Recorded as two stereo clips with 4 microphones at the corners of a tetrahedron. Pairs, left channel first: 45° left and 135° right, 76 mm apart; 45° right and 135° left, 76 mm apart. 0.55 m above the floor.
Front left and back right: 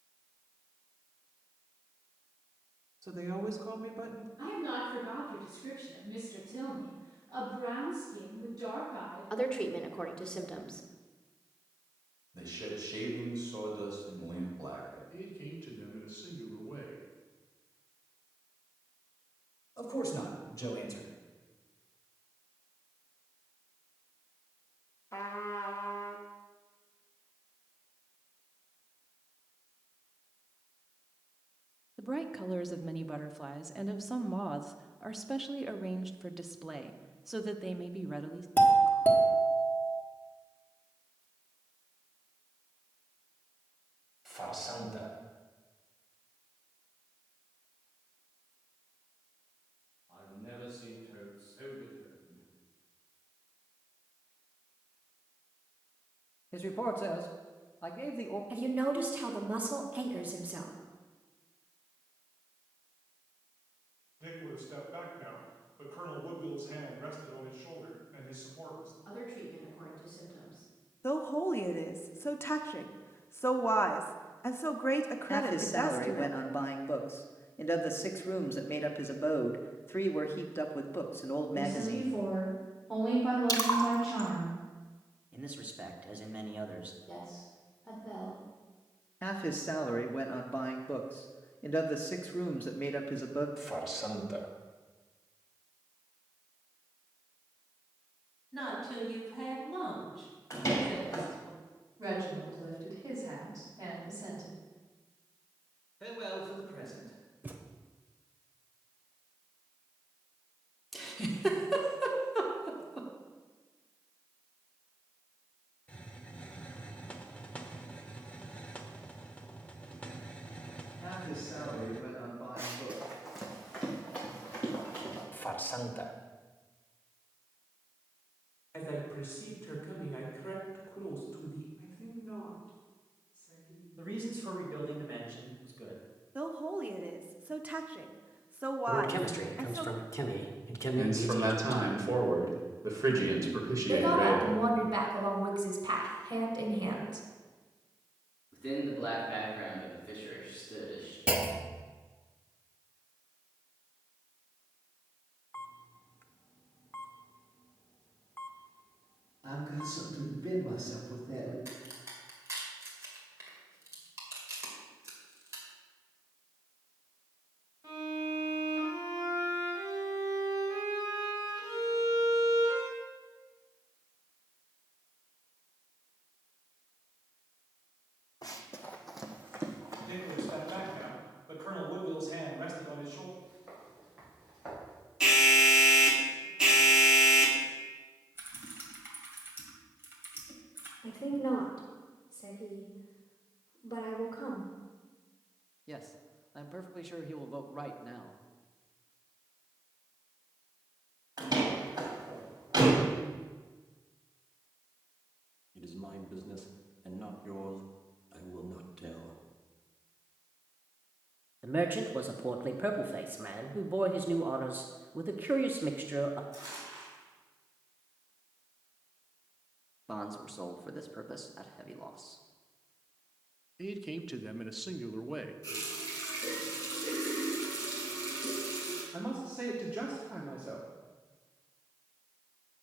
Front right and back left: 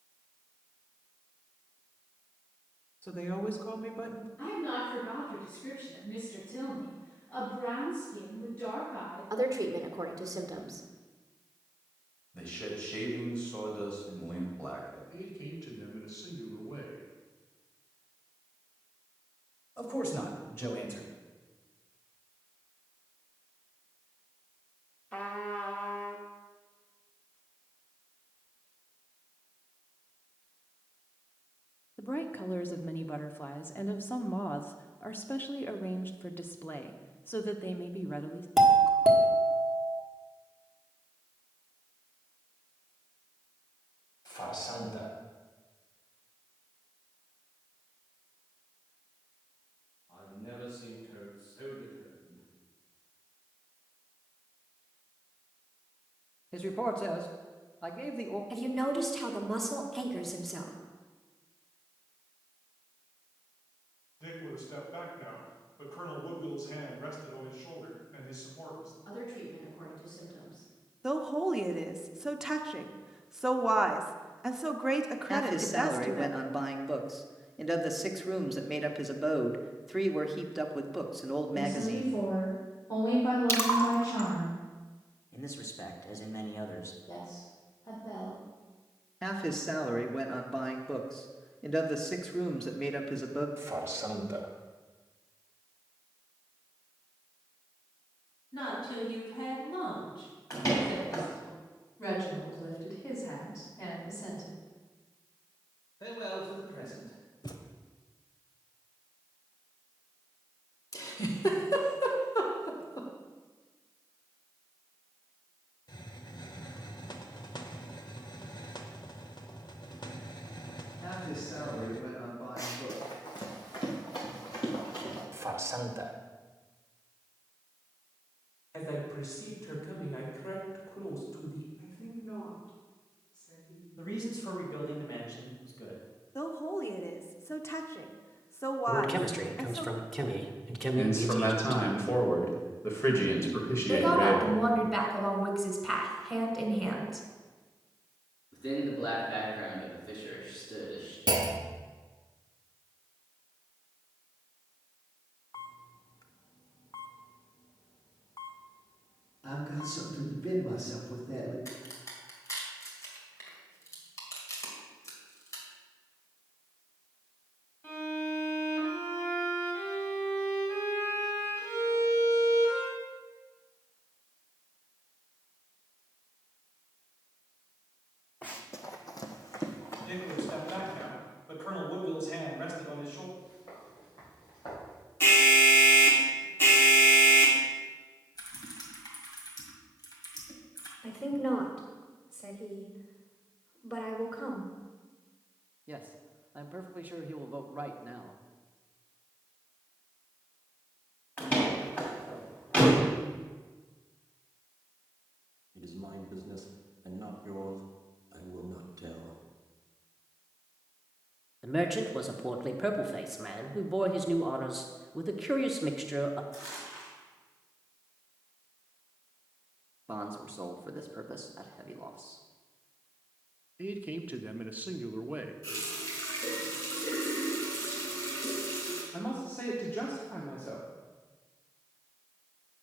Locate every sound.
3.0 s a woman speaking: 105° right, 1.3 m
4.4 s a woman speaking: 110° right, 5 m
9.3 s a woman speaking: 120° left, 1.0 m
12.3 s a man speaking: 115° right, 3 m
15.1 s a man speaking: 10° right, 2.5 m
19.8 s a man speaking: 10° left, 2 m
25.1 s a trumpet: 20° left, 0.9 m
32.0 s a woman speaking: 50° right, 0.6 m
38.6 s a doorbell: 60° left, 1.2 m
44.2 s a man speaking: 50° right, 3 m
50.1 s a man speaking: 75° right, 4 m
56.5 s a man speaking: 20° left, 0.7 m
58.5 s a woman speaking: 130° right, 1.1 m
64.2 s a man speaking: 80° right, 3.5 m
69.0 s a woman speaking: 30° right, 5 m
71.0 s a woman speaking: 60° left, 0.7 m
75.3 s a man speaking: 50° left, 0.8 m
81.5 s a woman speaking: 50° right, 1.9 m
83.5 s a splash: 10° left, 1.2 m
85.3 s a man speaking: 70° right, 1.2 m
87.1 s a woman speaking: 35° right, 1.8 m
89.2 s a man speaking: 30° left, 0.7 m
93.6 s a man speaking: 135° left, 0.9 m
98.5 s a woman speaking: 45° right, 4 m
100.5 s a door slam: 5° right, 2.5 m
102.0 s a woman speaking: 90° right, 4.5 m
106.0 s a man speaking: 40° right, 2 m
107.4 s a thud: 70° right, 0.8 m
110.9 s a giggle: 45° right, 1.3 m
115.9 s a hiss: 25° right, 0.8 m
121.0 s a man speaking: 35° right, 4 m
122.6 s running footsteps: 80° right, 1.4 m; by 125.2 s 20° right, 4.5 m
125.3 s a man speaking: 100° left, 1.1 m
128.7 s a woman speaking: 10° right, 2 m
131.8 s a woman speaking: 30° right, 4.5 m
134.0 s a man speaking: 80° right, 3 m
136.3 s a woman speaking: 75° right, 0.9 m
138.9 s a man speaking: 40° left, 1.3 m
141.0 s a man speaking: 95° right, 1.9 m
143.9 s a woman speaking: 135° right, 2 m
148.5 s a man speaking: 25° right, 4.5 m
151.3 s a clunk: 150° left, 1.0 m
155.5 s a camera shutter: 15° right, 0.6 m
159.4 s a man speaking: 90° right, 4 m
161.7 s a crack: 85° right, 2 m
167.8 s a violin: 105° right, 3 m
178.4 s running footsteps: 25° left, 1.2 m; by 181.1 s 105° right, 3.5 m
180.1 s a man speaking: 100° right, 3 m
183.4 s footsteps: 65° right, 5 m; by 185.0 s 55° right, 5 m
185.2 s an alarm: 65° right, 1.4 m
188.3 s typing on a keyboard: 75° right, 1.8 m
191.0 s a woman speaking: 20° left, 1.6 m
195.9 s a man speaking: 130° left, 0.8 m
201.4 s a door slam: 110° right, 2 m
205.8 s a man speaking: 140° left, 1.0 m
211.6 s a man speaking: 145° right, 0.7 m
216.5 s crumpling: 90° right, 4 m
220.1 s a man speaking: 130° left, 0.7 m
223.8 s a man speaking: 140° left, 0.6 m
225.6 s a running tap: straight ahead, 3.5 m
229.1 s a man speaking: 85° right, 1.3 m